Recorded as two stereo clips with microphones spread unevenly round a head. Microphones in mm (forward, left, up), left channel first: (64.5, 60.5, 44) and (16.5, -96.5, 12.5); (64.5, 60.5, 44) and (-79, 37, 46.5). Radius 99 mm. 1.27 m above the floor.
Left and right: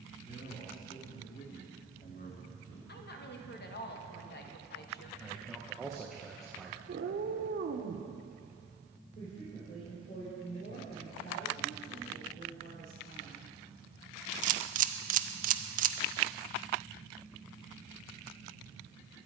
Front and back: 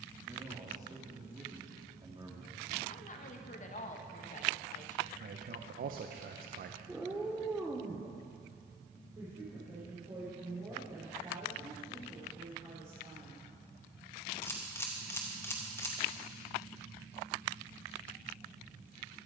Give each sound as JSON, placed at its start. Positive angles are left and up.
{"t": 0.2, "sound": "a man speaking", "azimuth_deg": 125, "distance_m": 2.5}
{"t": 2.9, "sound": "a woman speaking", "azimuth_deg": 45, "distance_m": 1.4}
{"t": 5.2, "sound": "a man speaking", "azimuth_deg": 165, "distance_m": 0.8}
{"t": 6.9, "sound": "a cat meowing", "azimuth_deg": -90, "distance_m": 1.1}
{"t": 9.2, "sound": "a woman speaking", "azimuth_deg": 125, "distance_m": 4.0}
{"t": 14.4, "sound": "a camera shutter", "azimuth_deg": -65, "distance_m": 0.7}